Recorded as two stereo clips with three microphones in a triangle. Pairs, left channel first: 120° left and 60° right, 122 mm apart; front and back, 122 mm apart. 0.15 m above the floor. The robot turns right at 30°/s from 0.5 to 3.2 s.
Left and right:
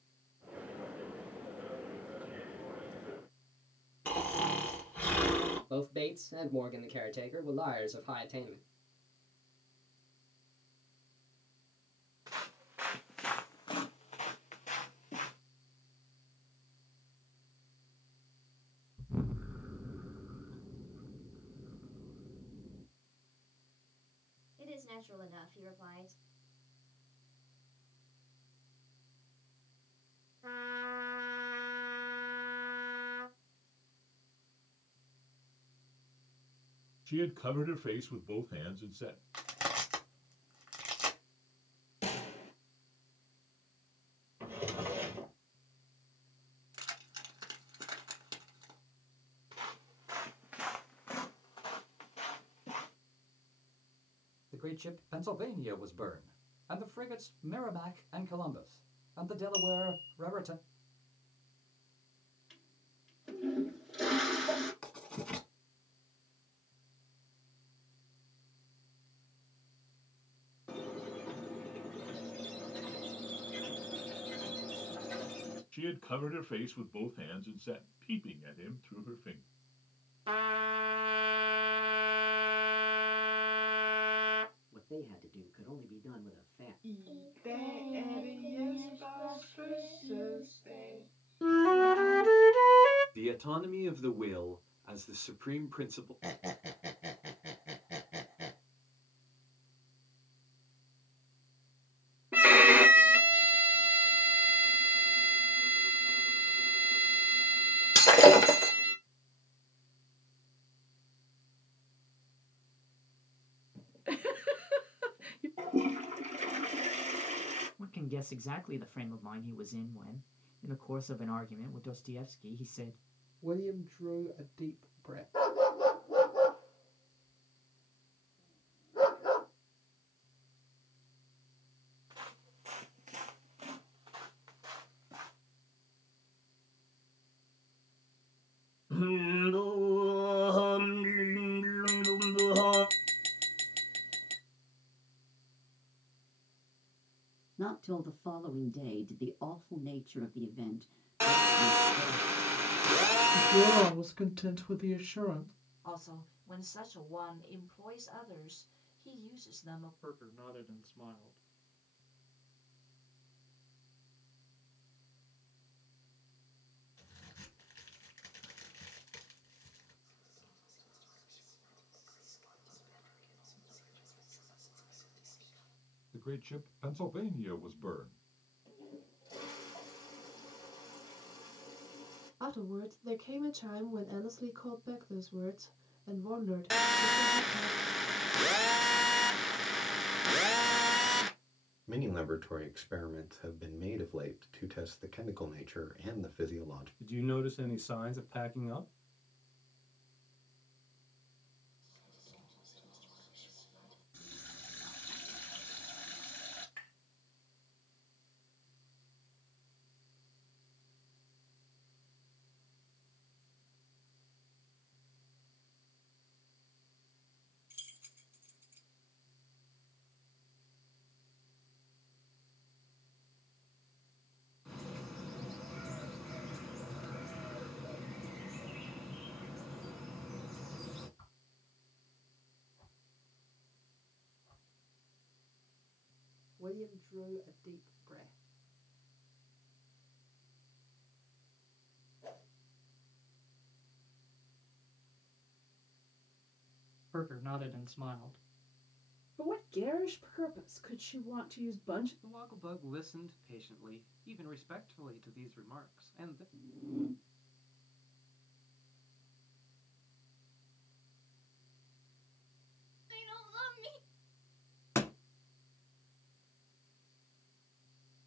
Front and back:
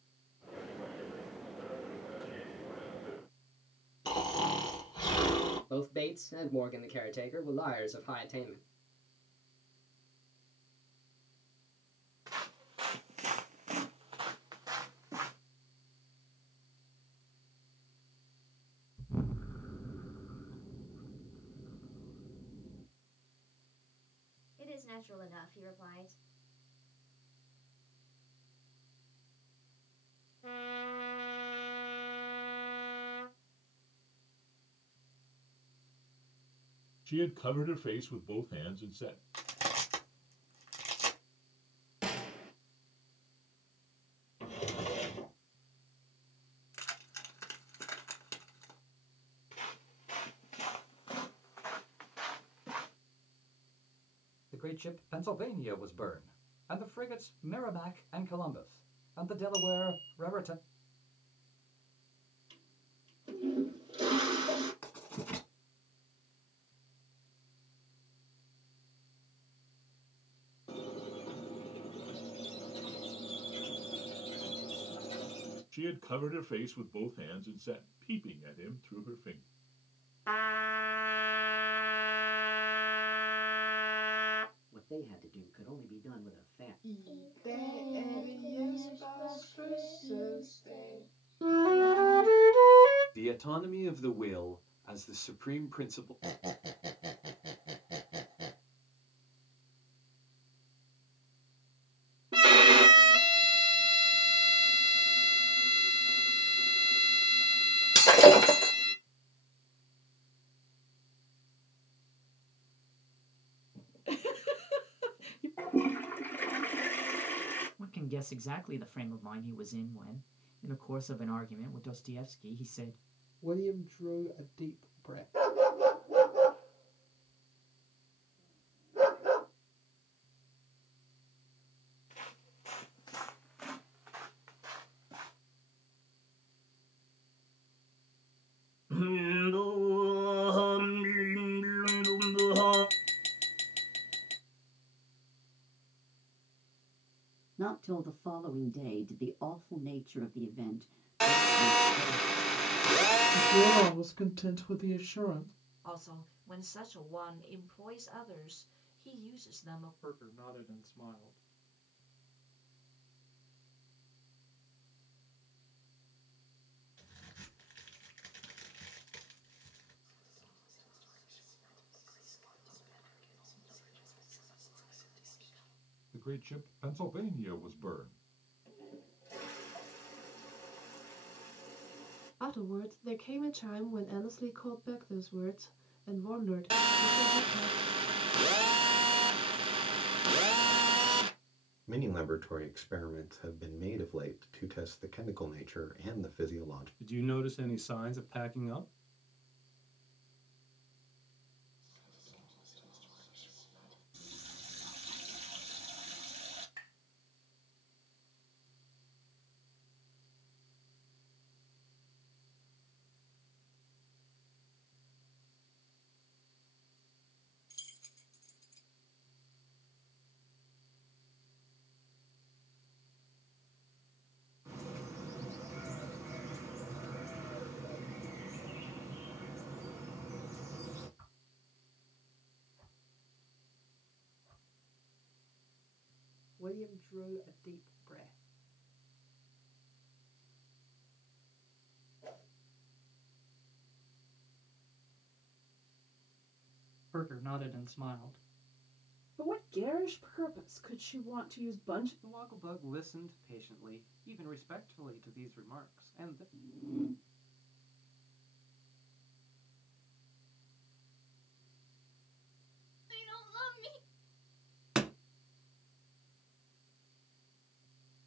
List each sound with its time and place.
4.0 s snoring: 45° left, 1.1 m
5.7 s a man speaking: 45° right, 1.3 m
12.3 s footsteps: 120° right, 0.9 m; by 15.4 s 115° left, 1.2 m
19.0 s an explosion: 15° right, 0.6 m
24.6 s a woman speaking: 50° right, 1.5 m
30.4 s a trumpet: straight ahead, 0.7 m
37.1 s a man speaking: 15° right, 1.7 m
39.3 s crushing: 140° right, 1.3 m
42.0 s a gunshot: 100° left, 0.7 m
44.4 s a drawer: 10° left, 1.0 m
46.7 s keys jangling: 50° right, 1.0 m
49.5 s footsteps: 15° right, 1.0 m; by 53.0 s 100° left, 1.3 m
54.5 s a man speaking: 50° right, 1.3 m
59.5 s a clink: 55° left, 0.9 m
62.5 s a toilet flushing: 150° right, 1.2 m
64.8 s writing: 55° left, 1.3 m
70.7 s a squeak: 40° left, 0.8 m
75.7 s a man speaking: 170° right, 1.1 m
80.3 s a trumpet: 65° right, 0.6 m
84.7 s a man speaking: 60° left, 1.4 m
86.8 s singing: 5° left, 0.7 m
91.4 s a flute: 155° right, 0.6 m
93.2 s a man speaking: 15° right, 1.4 m
96.2 s a squeak: 135° right, 1.6 m
102.3 s a violin: 135° right, 0.5 m
108.0 s breaking glass: 60° left, 1.3 m
113.8 s a giggle: 20° left, 0.6 m
115.6 s a toilet flushing: 75° right, 0.7 m
117.8 s a man speaking: 70° left, 1.0 m
123.4 s a woman speaking: 20° right, 1.5 m
125.3 s a dog barking: 165° left, 1.0 m
132.1 s footsteps: 5° right, 0.7 m; by 135.4 s 125° right, 1.4 m
138.9 s singing: 135° left, 1.4 m
141.8 s tapping: 30° right, 0.7 m
147.6 s a woman speaking: 130° left, 1.2 m
151.2 s a phone buzzing: 85° right, 1.2 m
153.3 s a woman speaking: 20° left, 1.3 m
155.8 s a woman speaking: 95° left, 1.9 m
160.0 s a man speaking: 45° left, 1.5 m
167.0 s a crack: 70° left, 2 m
170.0 s whispering: 75° left, 2 m
176.1 s a man speaking: 170° right, 1.0 m
178.7 s a toilet flushing: 70° left, 1.7 m
182.4 s a woman speaking: 70° right, 1.4 m
186.7 s a phone buzzing: 150° right, 0.5 m
191.9 s a man speaking: 140° right, 1.9 m
197.0 s a man speaking: 90° left, 1.0 m
201.8 s whispering: 150° left, 2.5 m
204.1 s a running tap: 170° right, 1.5 m
206.8 s tapping: 175° right, 1.7 m
217.7 s keys jangling: 5° right, 0.8 m
224.7 s a bird: 150° right, 1.3 m
231.2 s a whoosh: 130° left, 2 m
236.6 s a woman speaking: 60° right, 1.3 m
242.2 s a whoosh: 65° left, 2.0 m
247.1 s a man speaking: 130° right, 1.6 m
249.4 s a woman speaking: 145° left, 1.7 m
252.2 s a man speaking: 135° right, 1.1 m
256.5 s a whoosh: 50° right, 0.6 m
263.1 s crying: 40° right, 1.3 m
264.9 s a door slam: 110° left, 0.8 m